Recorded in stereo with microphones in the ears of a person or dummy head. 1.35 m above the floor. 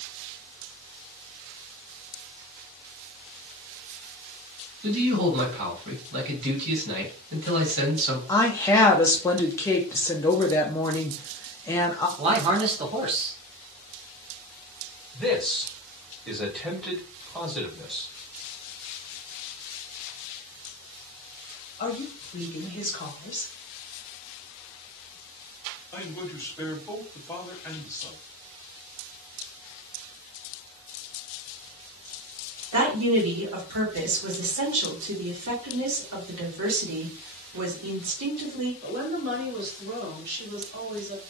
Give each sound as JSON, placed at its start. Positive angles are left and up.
{"t": 4.8, "sound": "a man speaking", "side_deg": -45, "distance_m": 1.4}
{"t": 8.3, "sound": "a woman speaking", "side_deg": 15, "distance_m": 0.5}
{"t": 12.2, "sound": "a man speaking", "side_deg": -30, "distance_m": 0.7}
{"t": 15.1, "sound": "a man speaking", "side_deg": 0, "distance_m": 0.8}
{"t": 21.8, "sound": "a woman speaking", "side_deg": 40, "distance_m": 1.0}
{"t": 25.9, "sound": "a man speaking", "side_deg": 15, "distance_m": 1.0}
{"t": 32.7, "sound": "a woman speaking", "side_deg": -75, "distance_m": 1.1}
{"t": 38.8, "sound": "a woman speaking", "side_deg": -55, "distance_m": 1.2}